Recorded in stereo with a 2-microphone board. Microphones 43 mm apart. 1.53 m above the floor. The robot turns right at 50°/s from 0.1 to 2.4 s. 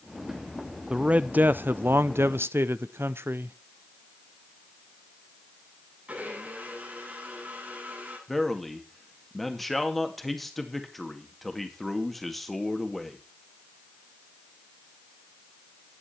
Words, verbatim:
The Red Death had long devastated the country. Verily, man shall not taste of victory till he throws his sword away.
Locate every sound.
0.9 s a man speaking: 160° right, 0.5 m; by 3.5 s 85° right, 0.5 m
6.1 s a blender: 40° right (ahead or behind), 8.5 m
8.3 s a man speaking: 5° left (ahead or behind), 2.0 m